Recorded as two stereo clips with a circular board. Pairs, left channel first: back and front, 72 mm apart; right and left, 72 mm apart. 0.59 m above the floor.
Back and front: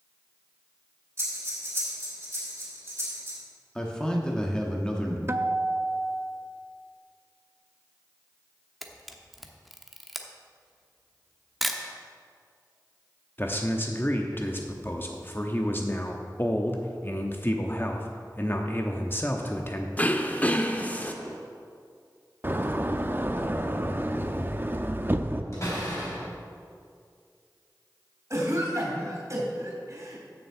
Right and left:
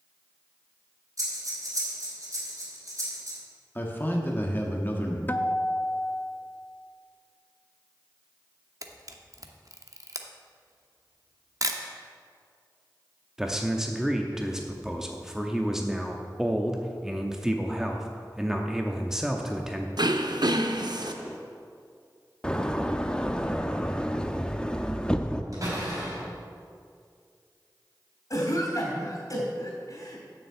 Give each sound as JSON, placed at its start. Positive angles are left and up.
{"t": 1.2, "sound": "breathing", "azimuth_deg": 55, "distance_m": 3.5}
{"t": 3.8, "sound": "a man speaking", "azimuth_deg": -110, "distance_m": 1.3}
{"t": 5.3, "sound": "a guitar", "azimuth_deg": -35, "distance_m": 0.5}
{"t": 8.8, "sound": "a camera shutter", "azimuth_deg": 90, "distance_m": 0.8}
{"t": 13.4, "sound": "a man speaking", "azimuth_deg": 165, "distance_m": 0.7}
{"t": 20.0, "sound": "throat clearing", "azimuth_deg": 110, "distance_m": 0.6}
{"t": 22.4, "sound": "a door slam", "azimuth_deg": -20, "distance_m": 0.6}
{"t": 25.5, "sound": "a door slam", "azimuth_deg": 130, "distance_m": 3.5}
{"t": 28.3, "sound": "a cough", "azimuth_deg": -45, "distance_m": 3.0}